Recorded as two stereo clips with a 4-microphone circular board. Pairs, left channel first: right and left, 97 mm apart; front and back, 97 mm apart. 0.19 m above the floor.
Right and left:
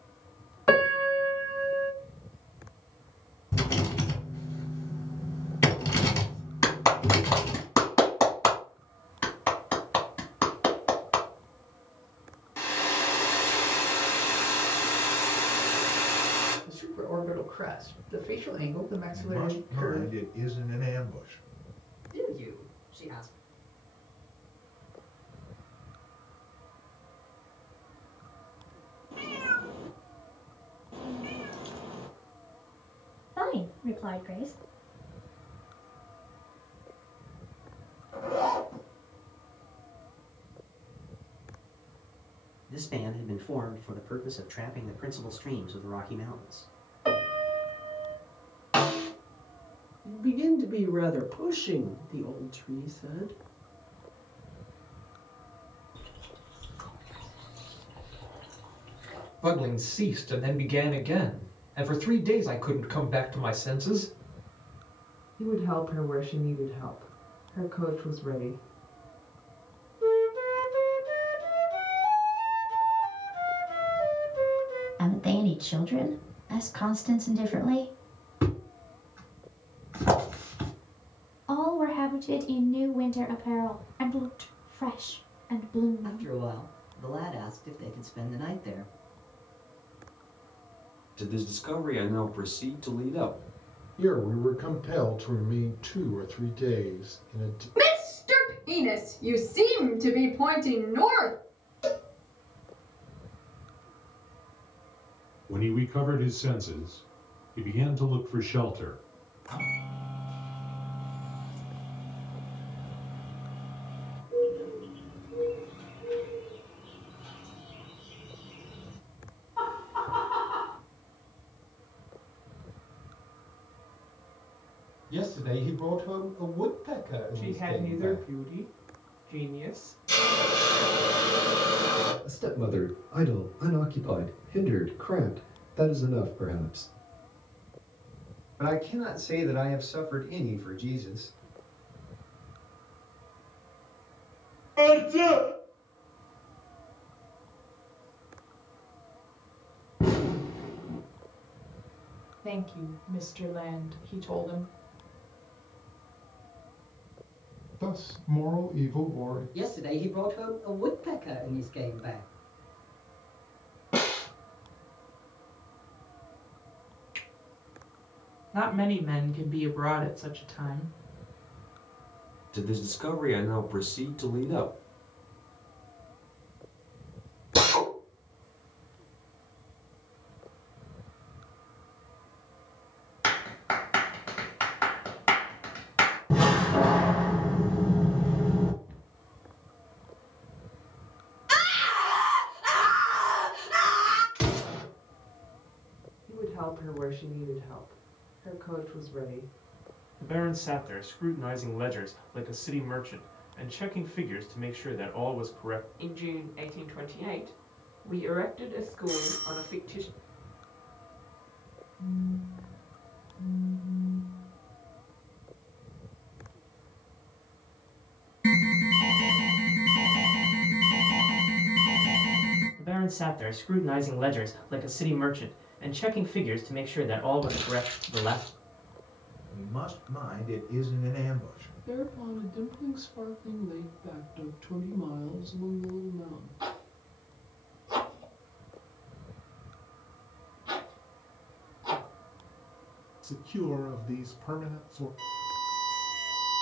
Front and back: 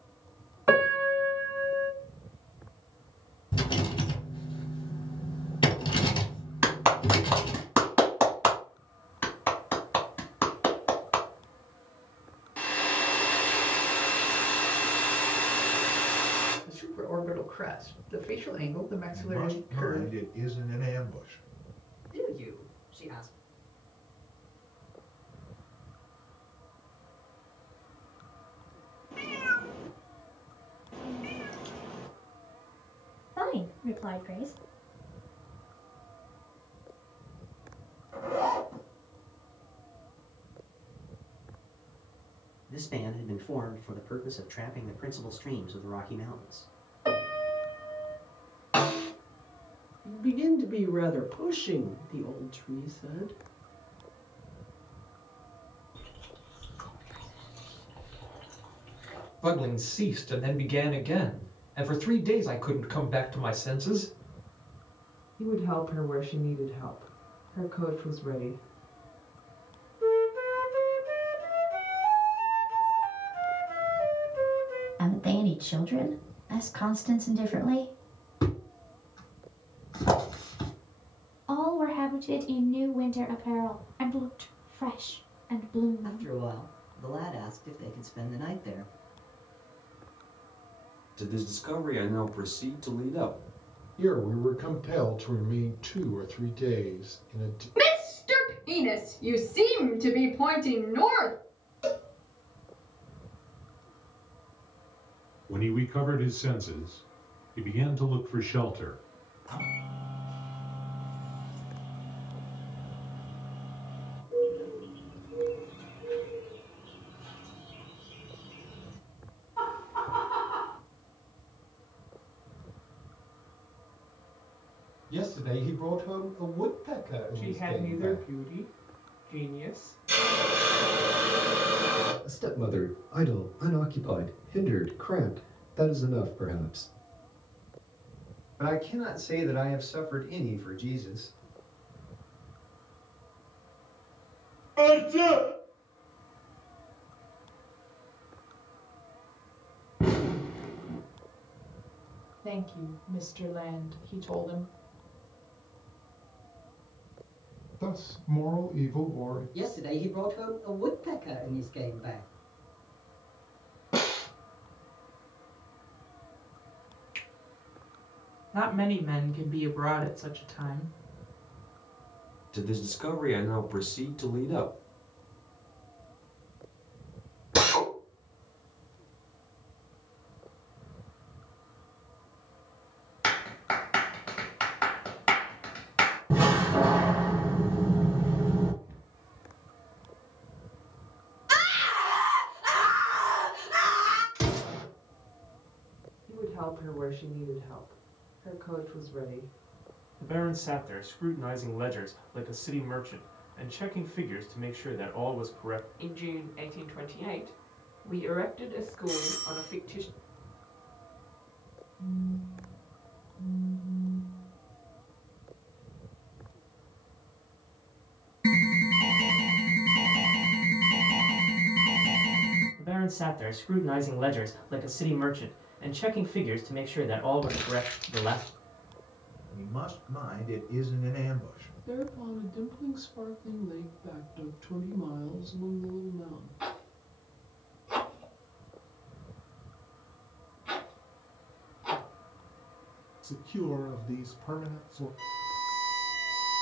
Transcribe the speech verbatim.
Supraorbital crest, the facial angle, the maxillary you must curve. Mind it isn't an ambush. Do you? She asked. Fine, replied Grace. This band had been formed for the purpose of trapping the principal streams of the Rocky Mountains. You begin to be rather pushing, the old tree said. Buggling ceased and then began again, and for three days I couldn't come back to my senses. He would help her where she needed help. Her coach was ready. Haven't they any children? Asked Constance indifferently. All were habited in new winter apparel and looked fresh and blooming. After a while, the lad asked if they could spend the night there. To this discovery I now proceed to lead up. Here we were compelled to remain two or three days in a... D Mister Penis, you seem to be pointing north. When he recovered his senses, he began to look for shelter. Yesterday he brought home a woodpecker. She had neither beauty, genius. A stepmother, idle, unoccupied, hindered, cramped. That is enough, perhaps. But I cannot say that I have suffered any for Jesus. Arthur! Thank you, Mister Land, he told him. Thus, moral evil or... Yesterday he brought home a woodpecker in his game bag. Not many men can be abroad at such a time. To this discovery I now proceed to lead up. Help her where she needed help. Her coach was ready. The Baron sat there, scrutinizing ledgers like a city merchant, and checking figures to make sure that all was correct. In June eighteen twenty-eight, we erected a school on a fictitious... The Baron sat there, scrutinizing ledgers like a city merchant, and checking figures to make sure that all was correct. The left. You must mind it isn't an ambush. Thereupon a dimpling, sparkling lake backed up twenty miles along the little mountain. Secure of these permanent for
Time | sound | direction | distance
0.7 | a piano | 135° right | 1.9 m
3.5 | a rattle | 30° right | 0.8 m
6.6 | a clap | 125° right | 1.2 m
9.2 | a clap | 40° right | 0.8 m
12.6 | a hair dryer | 55° right | 0.6 m
16.7 | a man speaking | 80° left | 1.9 m
19.1 | a man speaking | 120° left | 1.9 m
22.1 | a man speaking | 100° left | 1.7 m
29.1 | a cat meowing | 80° left | 0.7 m
33.4 | a woman speaking | 30° right | 1.1 m
38.1 | a zipper | 125° right | 1.1 m
42.7 | a man speaking | 30° left | 1.0 m
47.0 | a piano | 170° left | 1.9 m
48.7 | a snare drum | 35° right | 1.0 m
50.0 | a woman speaking | 70° left | 1.1 m
56.0 | chewing | 70° left | 1.5 m
59.4 | a man speaking | 55° left | 1.4 m
65.4 | a woman speaking | 35° right | 1.3 m
70.0 | a flute | 120° left | 0.6 m
75.0 | a woman speaking | 155° left | 1.1 m
78.4 | a thud | 30° left | 0.8 m
81.5 | a woman speaking | 130° right | 1.3 m
86.0 | a man speaking | 170° left | 1.5 m
91.2 | a man speaking | 160° right | 1.4 m
94.0 | a man speaking | 80° right | 1.3 m
97.8 | a shout | 65° left | 1.3 m
101.8 | a cowbell | 130° right | 1.5 m
105.5 | a man speaking | 125° left | 1.9 m
109.5 | a microwave | 170° right | 1.6 m
114.3 | a bird | 160° left | 1.8 m
119.6 | laughter | 30° right | 1.3 m
125.1 | a man speaking | 150° left | 2 m
127.3 | a woman speaking | 55° left | 1.1 m
130.1 | a hiss | 125° right | 0.8 m
132.2 | a man speaking | 135° left | 1.8 m
138.6 | a man speaking | 145° left | 1.8 m
144.8 | a scream | 135° left | 1.5 m
150.0 | an explosion | 75° right | 0.8 m
152.4 | a woman speaking | straight behind | 1.4 m
157.8 | a man speaking | 10° right | 1.2 m
159.5 | a man speaking | 165° left | 1.6 m
163.9 | a snare drum | 30° right | 0.9 m
167.2 | a finger snap | 50° left | 1.0 m
168.5 | a woman speaking | 160° left | 1.8 m
172.5 | a man speaking | 60° right | 1.0 m
177.6 | a drill | 100° left | 1.1 m
183.2 | a clap | 55° right | 1.0 m
186.3 | a door slam | 160° right | 0.9 m
188.9 | a cupboard door | 155° left | 0.5 m
191.5 | a scream | 175° right | 1.2 m
194.3 | an explosion | 165° left | 1.4 m
196.3 | a woman speaking | 140° right | 1.7 m
200.2 | a man speaking | 160° right | 1.2 m
206.0 | a woman speaking | 45° left | 1.1 m
209.1 | a doorbell | 90° left | 2.0 m
212.0 | a phone buzzing | 120° right | 1.3 m
218.4 | an alarm | 30° right | 1.9 m
222.8 | a man speaking | 165° right | 1.1 m
227.4 | crumpling | 75° left | 0.6 m
229.5 | a man speaking | 165° left | 1.6 m
231.9 | a woman speaking | 165° left | 2.0 m
236.6 | a zipper | 100° left | 0.9 m
243.2 | a man speaking | 5° left | 1.1 m
245.2 | a violin | 170° left | 1.6 m